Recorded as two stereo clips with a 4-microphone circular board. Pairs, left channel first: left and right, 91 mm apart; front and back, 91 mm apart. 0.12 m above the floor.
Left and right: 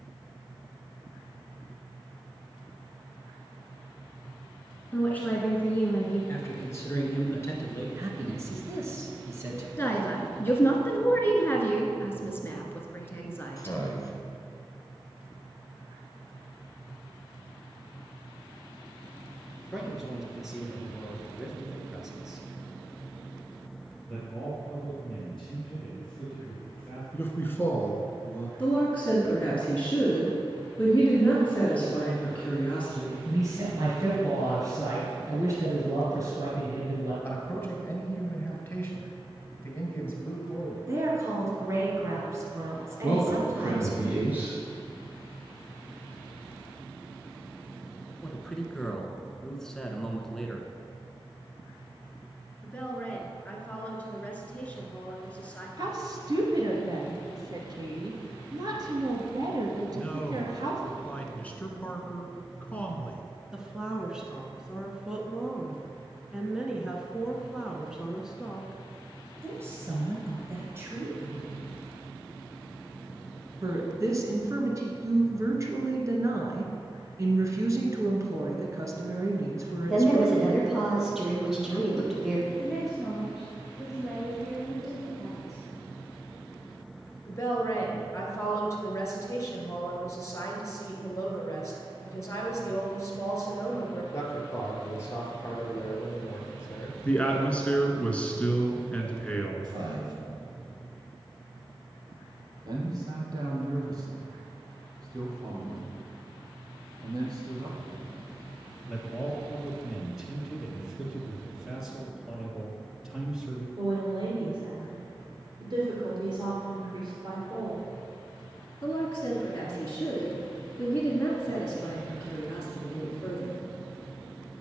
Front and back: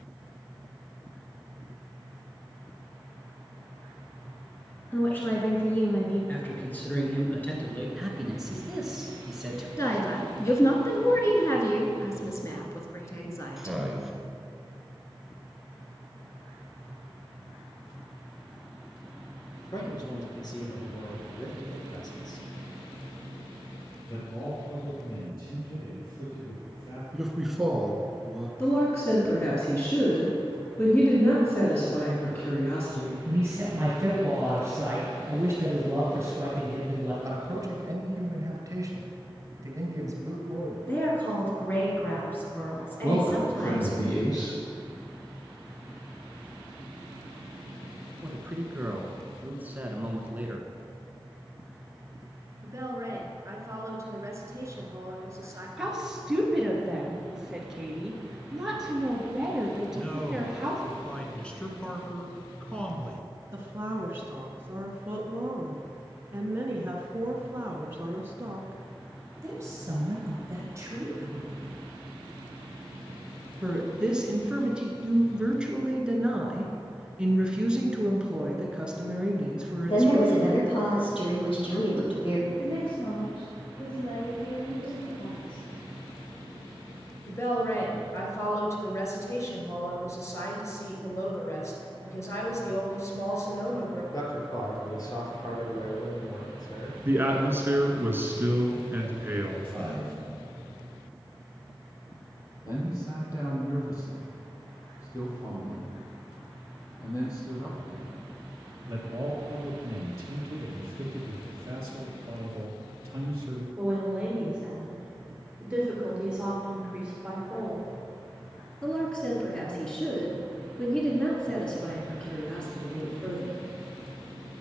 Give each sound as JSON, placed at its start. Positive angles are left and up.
{"t": 4.9, "sound": "a woman speaking", "azimuth_deg": 40, "distance_m": 1.3}
{"t": 6.3, "sound": "a man speaking", "azimuth_deg": 60, "distance_m": 1.9}
{"t": 8.0, "sound": "a man speaking", "azimuth_deg": -95, "distance_m": 1.5}
{"t": 9.8, "sound": "a woman speaking", "azimuth_deg": 40, "distance_m": 1.4}
{"t": 13.6, "sound": "a man speaking", "azimuth_deg": 95, "distance_m": 1.4}
{"t": 19.5, "sound": "a man speaking", "azimuth_deg": -5, "distance_m": 1.9}
{"t": 24.1, "sound": "a man speaking", "azimuth_deg": 5, "distance_m": 3.0}
{"t": 27.1, "sound": "a man speaking", "azimuth_deg": 95, "distance_m": 1.2}
{"t": 28.6, "sound": "a woman speaking", "azimuth_deg": 30, "distance_m": 2.0}
{"t": 33.2, "sound": "a man speaking", "azimuth_deg": -125, "distance_m": 2.5}
{"t": 37.2, "sound": "a man speaking", "azimuth_deg": 150, "distance_m": 2.0}
{"t": 40.9, "sound": "a woman speaking", "azimuth_deg": -55, "distance_m": 1.8}
{"t": 43.0, "sound": "a woman speaking", "azimuth_deg": -30, "distance_m": 2.0}
{"t": 48.2, "sound": "a man speaking", "azimuth_deg": 160, "distance_m": 1.1}
{"t": 52.6, "sound": "a woman speaking", "azimuth_deg": 155, "distance_m": 1.6}
{"t": 55.8, "sound": "a woman speaking", "azimuth_deg": -95, "distance_m": 1.9}
{"t": 59.9, "sound": "a man speaking", "azimuth_deg": 55, "distance_m": 1.1}
{"t": 63.5, "sound": "a woman speaking", "azimuth_deg": -170, "distance_m": 1.2}
{"t": 69.4, "sound": "a woman speaking", "azimuth_deg": -140, "distance_m": 2.0}
{"t": 73.6, "sound": "a woman speaking", "azimuth_deg": -105, "distance_m": 1.5}
{"t": 79.9, "sound": "a woman speaking", "azimuth_deg": -5, "distance_m": 3.5}
{"t": 82.5, "sound": "a woman speaking", "azimuth_deg": 0, "distance_m": 2.0}
{"t": 87.3, "sound": "a woman speaking", "azimuth_deg": 45, "distance_m": 2.0}
{"t": 94.1, "sound": "a man speaking", "azimuth_deg": 35, "distance_m": 2.0}
{"t": 97.0, "sound": "a man speaking", "azimuth_deg": 150, "distance_m": 1.3}
{"t": 99.6, "sound": "a man speaking", "azimuth_deg": -65, "distance_m": 2.5}
{"t": 102.7, "sound": "a man speaking", "azimuth_deg": -50, "distance_m": 3.0}
{"t": 108.9, "sound": "a man speaking", "azimuth_deg": -175, "distance_m": 1.5}
{"t": 113.8, "sound": "a woman speaking", "azimuth_deg": -105, "distance_m": 2.5}
{"t": 118.8, "sound": "a woman speaking", "azimuth_deg": 60, "distance_m": 1.6}